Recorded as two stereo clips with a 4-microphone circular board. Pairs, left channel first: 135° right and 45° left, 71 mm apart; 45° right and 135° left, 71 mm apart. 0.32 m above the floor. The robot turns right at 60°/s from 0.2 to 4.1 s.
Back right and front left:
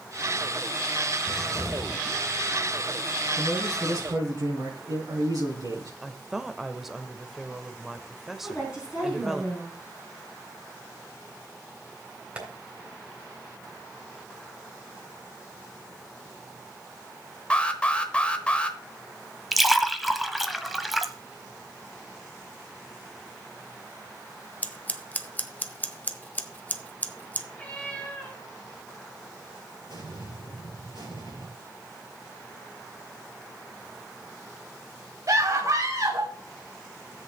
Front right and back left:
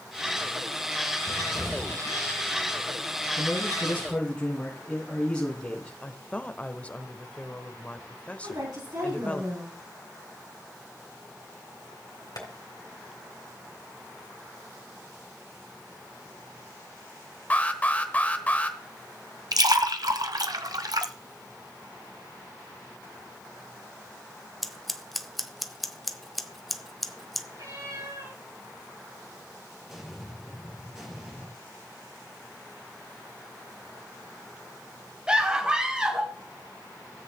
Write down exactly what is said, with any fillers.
Notice that this part of the dream arc are easily gauged. I thought I was under the ferule of my professor like and developed.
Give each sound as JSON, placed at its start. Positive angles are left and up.
{"t": 1.3, "sound": "a cupboard door", "azimuth_deg": -145, "distance_m": 1.7}
{"t": 3.4, "sound": "a man speaking", "azimuth_deg": -15, "distance_m": 4.0}
{"t": 6.0, "sound": "a woman speaking", "azimuth_deg": -35, "distance_m": 0.9}
{"t": 8.4, "sound": "a woman speaking", "azimuth_deg": 120, "distance_m": 4.0}
{"t": 12.4, "sound": "tapping", "azimuth_deg": -25, "distance_m": 3.0}
{"t": 17.5, "sound": "an alarm", "azimuth_deg": -80, "distance_m": 1.1}
{"t": 19.5, "sound": "a splash", "azimuth_deg": 135, "distance_m": 0.9}
{"t": 24.6, "sound": "scissors", "azimuth_deg": -130, "distance_m": 0.8}
{"t": 27.6, "sound": "a cat meowing", "azimuth_deg": 150, "distance_m": 7.0}
{"t": 29.9, "sound": "an explosion", "azimuth_deg": 50, "distance_m": 4.0}
{"t": 35.3, "sound": "a scream", "azimuth_deg": 60, "distance_m": 1.7}